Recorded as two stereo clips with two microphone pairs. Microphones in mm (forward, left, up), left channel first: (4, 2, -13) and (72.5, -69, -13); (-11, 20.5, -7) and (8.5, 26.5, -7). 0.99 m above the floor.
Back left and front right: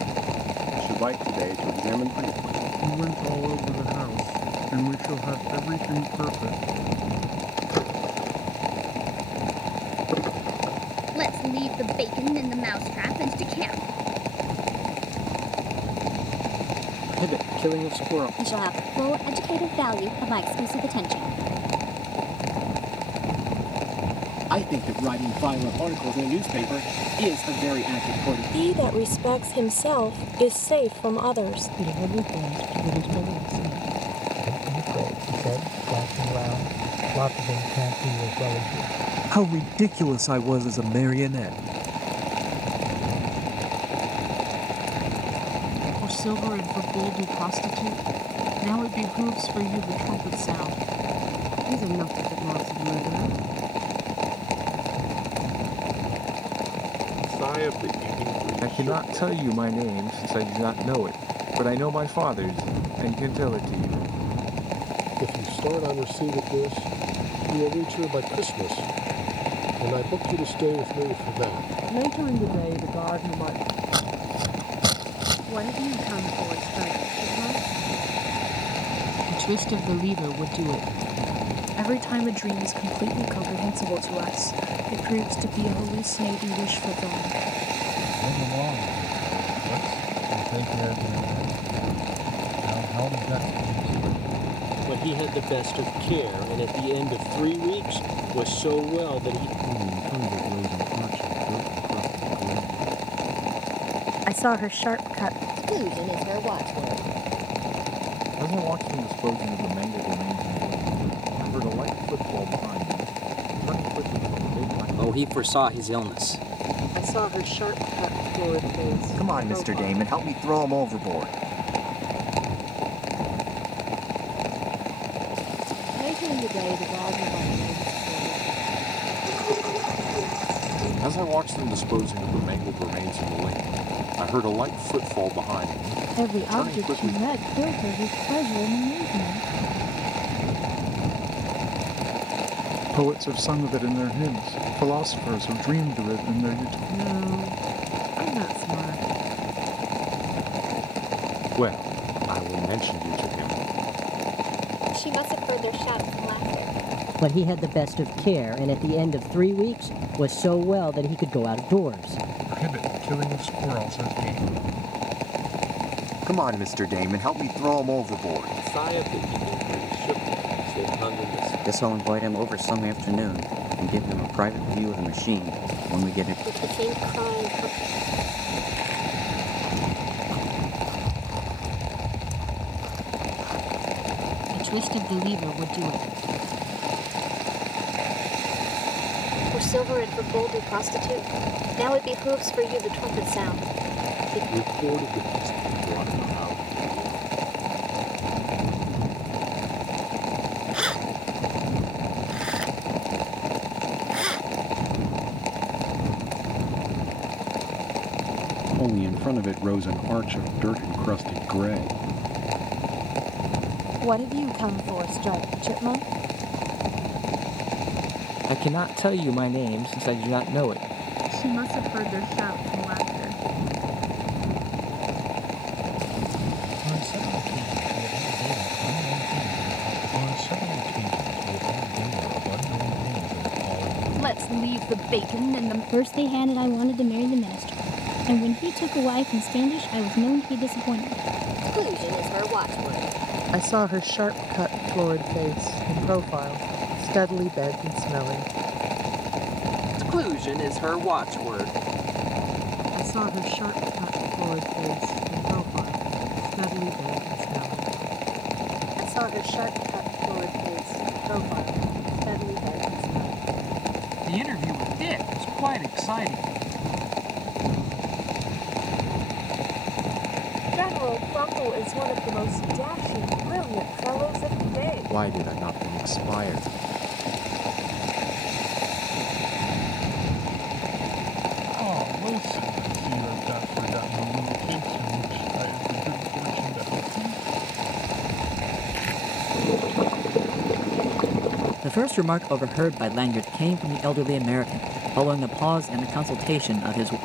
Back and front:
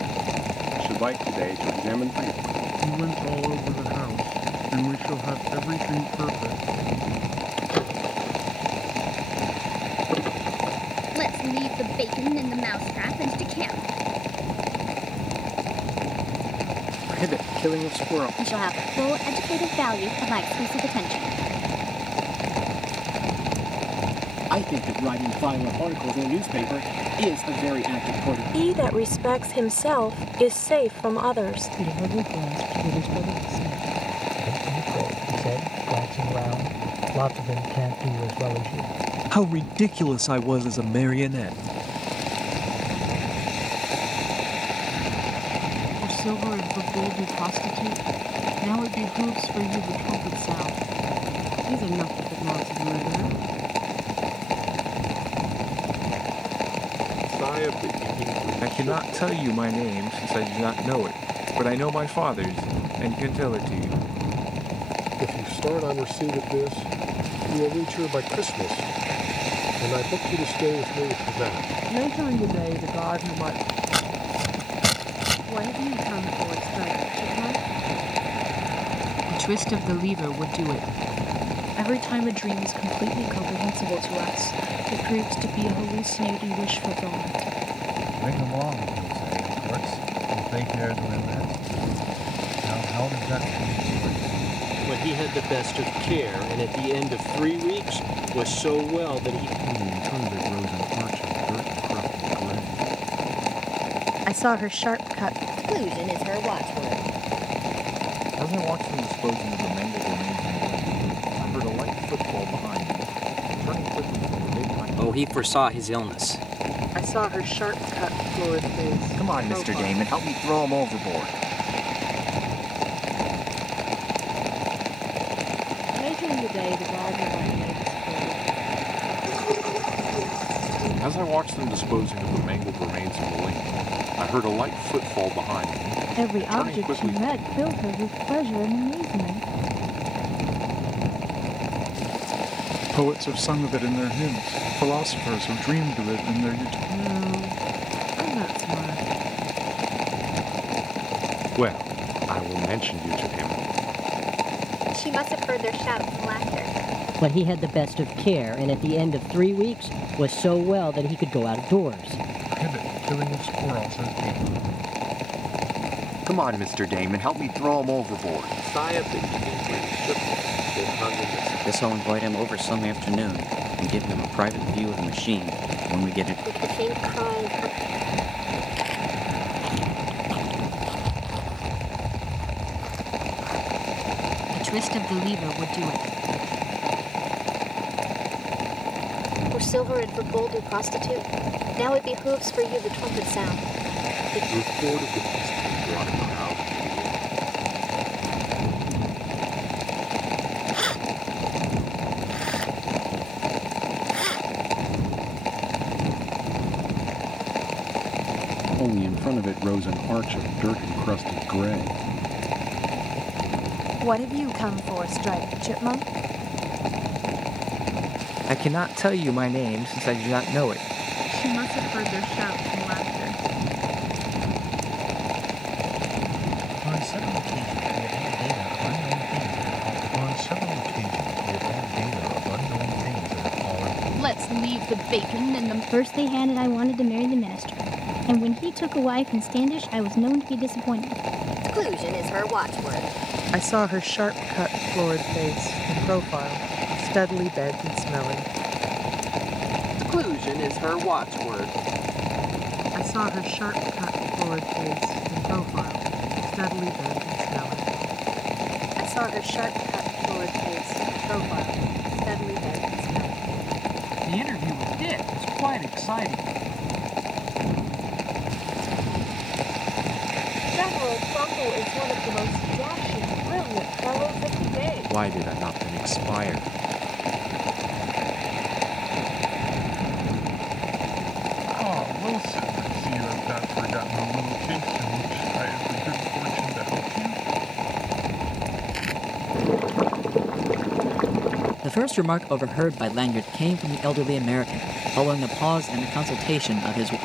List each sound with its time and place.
0.7 s a man speaking: 5° right
2.8 s a man speaking: 165° right
7.6 s a drawer: 175° right
11.1 s a woman speaking: 125° right
17.1 s a man speaking: 60° right
18.4 s a woman speaking: 175° left
24.5 s a man speaking: 30° left
28.5 s a woman speaking: 145° left
31.8 s a woman speaking: 75° right
34.5 s a man speaking: 110° right
39.3 s a man speaking: 100° right
46.0 s a woman speaking: 140° right
51.7 s a woman speaking: 100° right
57.2 s a man speaking: 145° right
58.6 s a man speaking: 85° right
65.2 s a man speaking: 45° right
71.9 s a woman speaking: 120° left
73.7 s scissors: 85° right
75.5 s a woman speaking: 145° right
79.3 s a woman speaking: 65° right
81.8 s a woman speaking: 160° right
88.2 s a man speaking: 75° right
94.9 s a man speaking: 110° left
99.6 s a man speaking: 50° right
104.3 s a woman speaking: 65° left
105.6 s a woman speaking: 90° right
108.4 s a man speaking: 75° right
115.0 s a man speaking: 80° right
117.0 s a woman speaking: 155° left
119.2 s a man speaking: 100° right
126.0 s a woman speaking: 110° right
129.3 s dripping: 125° right
131.0 s a man speaking: 5° right
136.2 s a woman speaking: 165° left
142.9 s a man speaking: 85° right
146.9 s a woman speaking: 155° right
151.6 s a man speaking: straight behind
154.9 s a woman speaking: 150° left
157.2 s a man speaking: 170° right
162.5 s a man speaking: 130° right
166.3 s a man speaking: 5° left
168.6 s a man speaking: 155° left
171.7 s a man speaking: 85° right
176.4 s a woman speaking: 20° right
177.8 s footsteps: 90° right; by 184.4 s 95° right
184.5 s a woman speaking: 70° right
189.5 s a woman speaking: 125° right
194.5 s a man speaking: 135° left
200.7 s keys jangling: 125° right
208.8 s a man speaking: 145° right
214.0 s a woman speaking: 70° right
218.5 s a man speaking: 135° left
221.3 s a woman speaking: 100° right
226.8 s a man speaking: 65° right
230.0 s a man speaking: 140° left
234.2 s a woman speaking: 65° left
235.9 s a woman speaking: 155° left
241.6 s a woman speaking: 65° right
243.5 s a woman speaking: 65° right
250.0 s a woman speaking: 130° right
252.9 s a woman speaking: 40° right
259.0 s a woman speaking: 85° right
264.3 s a woman speaking: 130° right
270.7 s a woman speaking: 165° right
275.1 s a man speaking: 120° left
281.7 s a man speaking: 35° right
288.1 s footsteps: 155° right; by 289.2 s 170° left
289.5 s boiling: 165° left
291.8 s a man speaking: 100° right